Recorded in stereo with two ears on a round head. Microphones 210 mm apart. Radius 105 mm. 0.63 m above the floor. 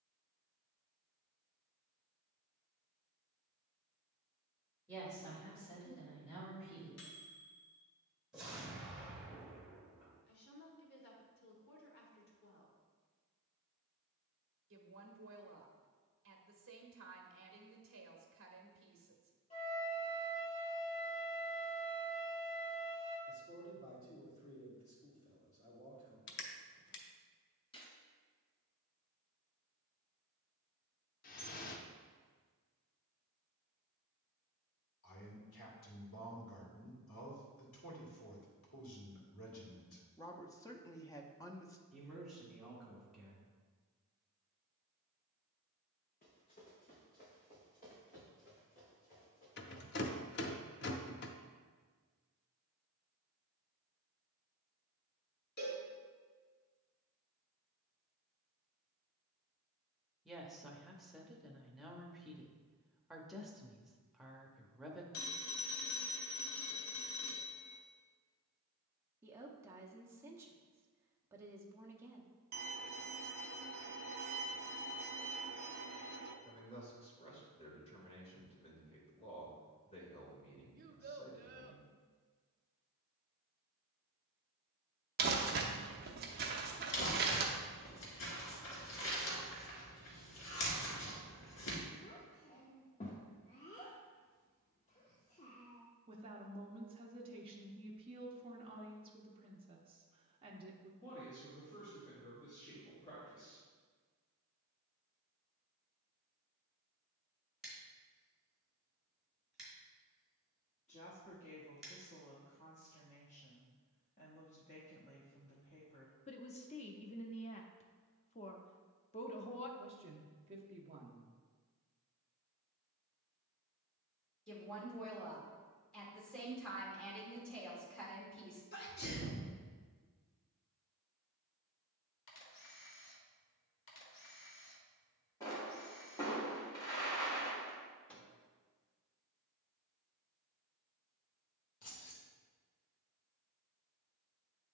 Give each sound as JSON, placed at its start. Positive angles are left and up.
{"t": 4.9, "sound": "a woman speaking", "side_deg": 10, "distance_m": 2.5}
{"t": 7.0, "sound": "a microwave", "side_deg": 50, "distance_m": 1.1}
{"t": 8.3, "sound": "an explosion", "side_deg": -5, "distance_m": 2.5}
{"t": 10.3, "sound": "a woman speaking", "side_deg": 45, "distance_m": 1.3}
{"t": 14.7, "sound": "a woman speaking", "side_deg": -60, "distance_m": 1.3}
{"t": 19.5, "sound": "a flute", "side_deg": 30, "distance_m": 2.0}
{"t": 23.3, "sound": "a man speaking", "side_deg": 30, "distance_m": 1.7}
{"t": 26.3, "sound": "crushing", "side_deg": 50, "distance_m": 0.7}
{"t": 27.7, "sound": "a gunshot", "side_deg": 20, "distance_m": 1.6}
{"t": 31.2, "sound": "dripping", "side_deg": 40, "distance_m": 0.6}
{"t": 35.0, "sound": "a man speaking", "side_deg": 65, "distance_m": 2.0}
{"t": 40.2, "sound": "a woman speaking", "side_deg": 15, "distance_m": 0.6}
{"t": 41.9, "sound": "a man speaking", "side_deg": 0, "distance_m": 1.8}
{"t": 46.2, "sound": "running footsteps", "side_deg": 35, "distance_m": 3.0}
{"t": 49.6, "sound": "a rattle", "side_deg": 50, "distance_m": 0.5}
{"t": 55.6, "sound": "a cowbell", "side_deg": 45, "distance_m": 3.0}
{"t": 60.2, "sound": "a woman speaking", "side_deg": 0, "distance_m": 0.7}
{"t": 65.1, "sound": "a phone ringing", "side_deg": 70, "distance_m": 0.9}
{"t": 69.2, "sound": "a woman speaking", "side_deg": -10, "distance_m": 0.9}
{"t": 72.5, "sound": "a violin", "side_deg": -65, "distance_m": 0.9}
{"t": 76.5, "sound": "a man speaking", "side_deg": 25, "distance_m": 2.0}
{"t": 80.8, "sound": "a child speaking", "side_deg": -40, "distance_m": 0.7}
{"t": 85.2, "sound": "crumpling", "side_deg": -40, "distance_m": 0.8}
{"t": 86.9, "sound": "crumpling", "side_deg": 70, "distance_m": 2.0}
{"t": 92.0, "sound": "a child speaking", "side_deg": 30, "distance_m": 0.7}
{"t": 96.1, "sound": "a woman speaking", "side_deg": -25, "distance_m": 0.8}
{"t": 101.0, "sound": "a man speaking", "side_deg": 20, "distance_m": 2.5}
{"t": 107.6, "sound": "scissors", "side_deg": 0, "distance_m": 2.5}
{"t": 110.9, "sound": "a woman speaking", "side_deg": 30, "distance_m": 1.1}
{"t": 116.3, "sound": "a woman speaking", "side_deg": 30, "distance_m": 0.6}
{"t": 119.8, "sound": "a man speaking", "side_deg": -25, "distance_m": 1.0}
{"t": 124.5, "sound": "a woman speaking", "side_deg": 5, "distance_m": 1.8}
{"t": 128.7, "sound": "a sneeze", "side_deg": 45, "distance_m": 1.2}
{"t": 132.3, "sound": "a camera shutter", "side_deg": 55, "distance_m": 1.3}
{"t": 135.4, "sound": "a pop", "side_deg": 15, "distance_m": 1.5}
{"t": 138.1, "sound": "a microwave", "side_deg": 5, "distance_m": 1.1}
{"t": 141.8, "sound": "keys jangling", "side_deg": 35, "distance_m": 1.3}